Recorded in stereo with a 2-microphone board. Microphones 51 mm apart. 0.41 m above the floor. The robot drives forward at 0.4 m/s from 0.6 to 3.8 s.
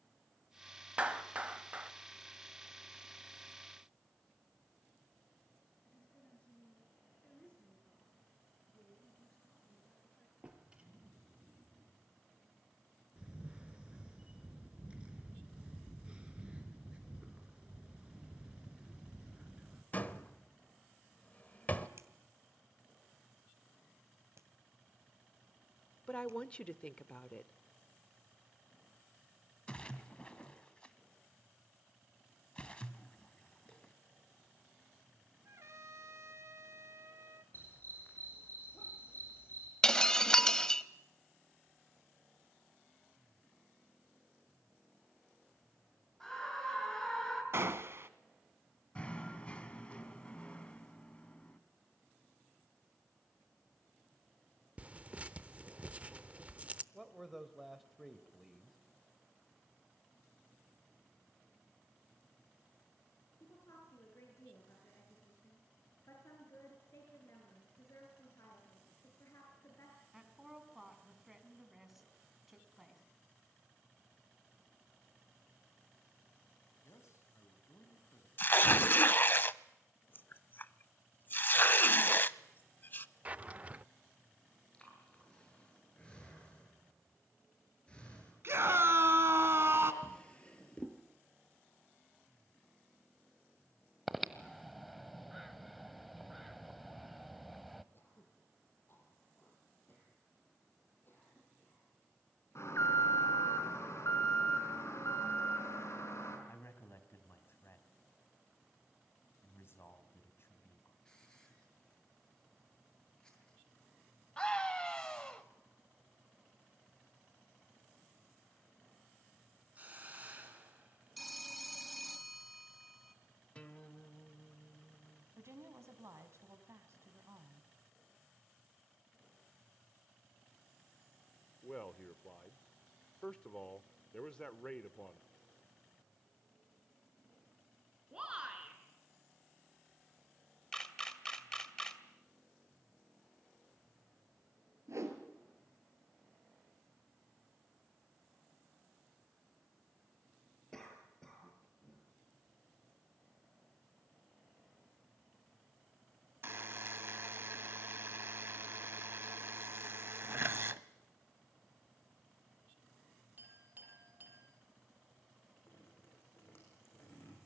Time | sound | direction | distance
1.0 | a clap | 20° right (ahead or behind) | 1.8 m
5.8 | a woman speaking | 25° left (ahead or behind) | 7.5 m
10.4 | a drawer | 25° right (ahead or behind) | 4.5 m
13.2 | a camera shutter | 25° right (ahead or behind) | 3 m
19.9 | a door slam | 35° left (ahead or behind) | 1.4 m
22.0 | a finger snap | 65° right (ahead or behind) | 2.5 m
26.1 | a woman speaking | 20° left (ahead or behind) | 0.9 m
29.7 | a splash | 20° left (ahead or behind) | 1.9 m
35.5 | a trumpet | 75° right (ahead or behind) | 2 m
37.5 | a dog barking | 45° left (ahead or behind) | 8.5 m
39.8 | breaking glass | 10° left (ahead or behind) | 0.9 m
46.2 | a scream | 5° left (ahead or behind) | 6.5 m
47.5 | a gunshot | 50° right (ahead or behind) | 1.3 m
49.0 | knocking | 20° left (ahead or behind) | 1.9 m
54.8 | tearing paper | 30° right (ahead or behind) | 0.8 m
56.9 | a man speaking | centre (ahead or behind) | 1.7 m
63.4 | a woman speaking | 70° left (ahead or behind) | 7 m
70.1 | a woman speaking | 5° right (ahead or behind) | 4 m
76.8 | a man speaking | 70° left (ahead or behind) | 4 m
78.4 | tearing paper | 45° left (ahead or behind) | 0.6 m
83.2 | a drawer | 30° right (ahead or behind) | 0.5 m
84.7 | breathing | 25° left (ahead or behind) | 8 m
88.4 | a scream | 60° right (ahead or behind) | 3.5 m
90.0 | a drawer | 20° left (ahead or behind) | 3.5 m
94.1 | breathing | centre (ahead or behind) | 1.2 m
97.9 | throat clearing | 45° left (ahead or behind) | 6.5 m
102.5 | an alarm | 60° left (ahead or behind) | 5.5 m
106.5 | a man speaking | 55° left (ahead or behind) | 3.5 m
111.0 | a hiss | 15° left (ahead or behind) | 8 m
114.4 | a scream | 20° left (ahead or behind) | 2.0 m
119.8 | a hiss | 35° right (ahead or behind) | 3.5 m
121.2 | a phone ringing | 5° right (ahead or behind) | 1.3 m
123.5 | a guitar | 25° left (ahead or behind) | 1.7 m
125.4 | a woman speaking | 60° right (ahead or behind) | 3.5 m
131.6 | a man speaking | 15° left (ahead or behind) | 1.0 m
138.1 | a shout | 25° right (ahead or behind) | 4.5 m
140.7 | a camera shutter | 15° left (ahead or behind) | 2 m
144.9 | a whoosh | 70° right (ahead or behind) | 3.5 m
150.7 | a cough | 15° left (ahead or behind) | 7.5 m
156.4 | a buzzer | 50° right (ahead or behind) | 0.8 m
163.4 | a clink | 35° right (ahead or behind) | 8.5 m
165.7 | dripping | 50° left (ahead or behind) | 8.5 m